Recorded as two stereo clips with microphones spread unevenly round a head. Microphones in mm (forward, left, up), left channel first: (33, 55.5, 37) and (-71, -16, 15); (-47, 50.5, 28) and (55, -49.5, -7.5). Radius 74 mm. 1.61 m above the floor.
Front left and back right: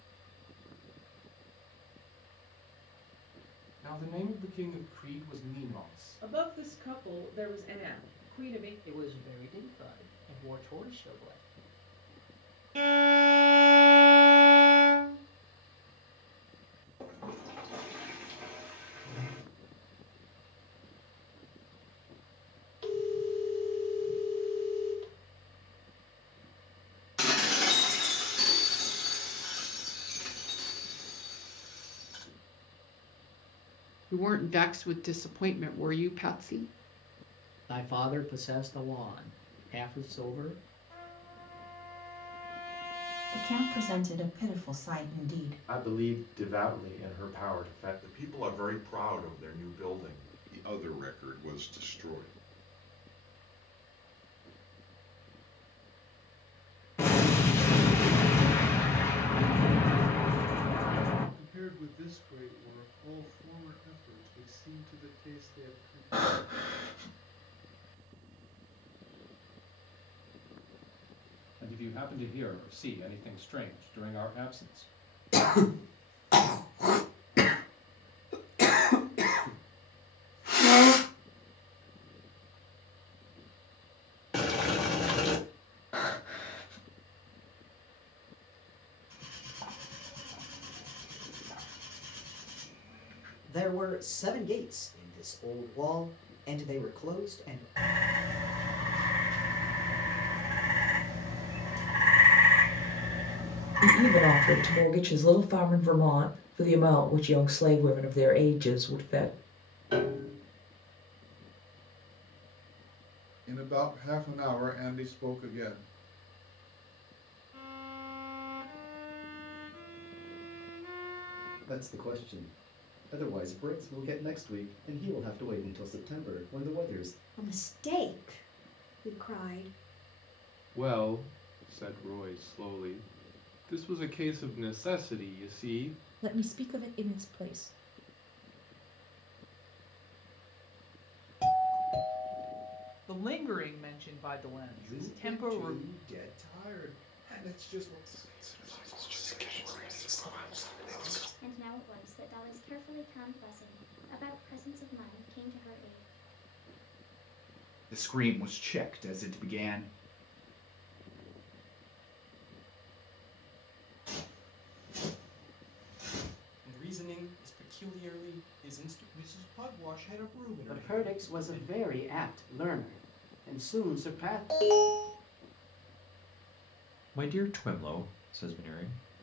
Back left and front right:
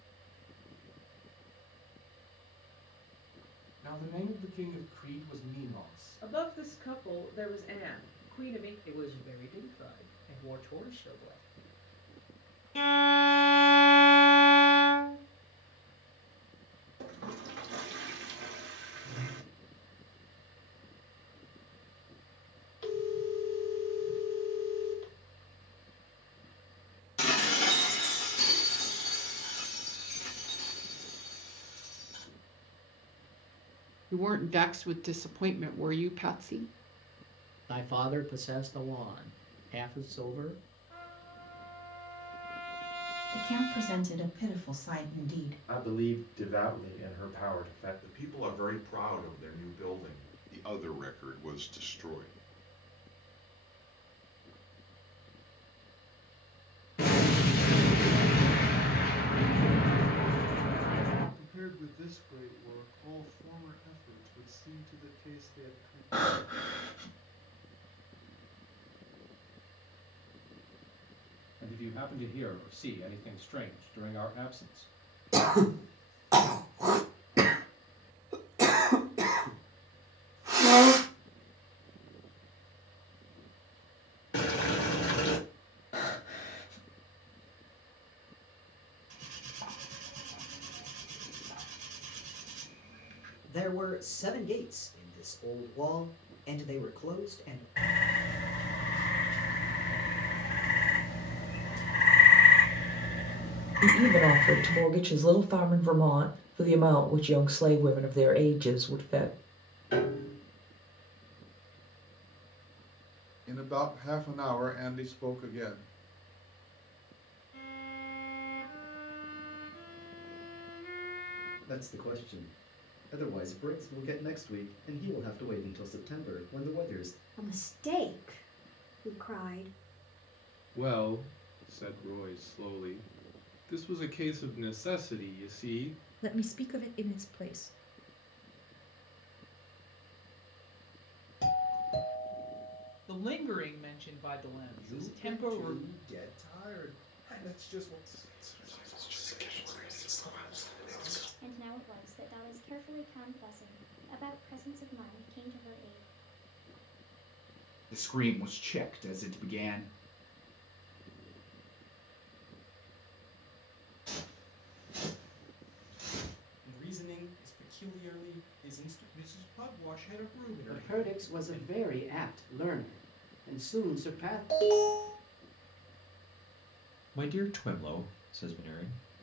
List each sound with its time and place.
3.8 s a man speaking: 105° left, 2.0 m
6.2 s a woman speaking: 170° right, 0.9 m
8.8 s a man speaking: 160° left, 1.0 m
12.8 s a violin: 175° right, 0.7 m
17.0 s a toilet flushing: 60° right, 0.5 m
22.8 s a phone ringing: 170° left, 1.8 m
27.2 s dishes clattering: 120° left, 1.3 m
34.1 s a woman speaking: straight ahead, 0.6 m
37.7 s a man speaking: straight ahead, 0.9 m
40.9 s a trumpet: 85° left, 1.0 m
43.3 s a woman speaking: 145° left, 1.5 m
45.7 s a man speaking: 110° left, 1.5 m
48.0 s a man speaking: 120° left, 1.9 m
50.5 s a man speaking: 140° right, 0.8 m
57.0 s an explosion: 105° left, 1.0 m
61.4 s a man speaking: 120° right, 1.2 m
66.1 s breathing: 150° left, 1.6 m
71.6 s a man speaking: 100° left, 1.7 m
75.3 s throat clearing: 30° left, 0.7 m
84.3 s boiling: 125° left, 1.5 m
85.9 s breathing: 110° left, 0.9 m
89.1 s cutlery clinking: 65° right, 0.9 m
93.5 s a man speaking: 90° left, 1.3 m
97.8 s a bird: 150° left, 1.9 m
103.8 s a woman speaking: 40° left, 1.1 m
109.9 s a piano: 160° left, 1.7 m
113.5 s a man speaking: 135° right, 0.9 m
117.5 s a violin: 140° left, 1.3 m
121.7 s a man speaking: 165° left, 1.8 m
127.4 s a woman speaking: 65° left, 1.1 m
130.8 s a man speaking: 130° left, 1.2 m
136.2 s a woman speaking: 155° left, 0.7 m
141.4 s a doorbell: 135° left, 1.6 m
143.1 s a woman speaking: 105° left, 0.9 m
144.8 s a man speaking: 165° right, 1.2 m
148.1 s whispering: 120° left, 0.6 m
151.4 s a woman speaking: 15° left, 0.9 m
157.9 s a man speaking: 110° left, 0.7 m
164.1 s footsteps: 130° left, 1.6 m; by 166.4 s 75° right, 1.7 m
166.7 s a man speaking: 125° left, 1.4 m
169.1 s a man speaking: 160° left, 1.0 m
170.7 s a man speaking: 105° left, 1.7 m
174.5 s an alarm: 125° left, 1.5 m
177.2 s a man speaking: 100° left, 0.9 m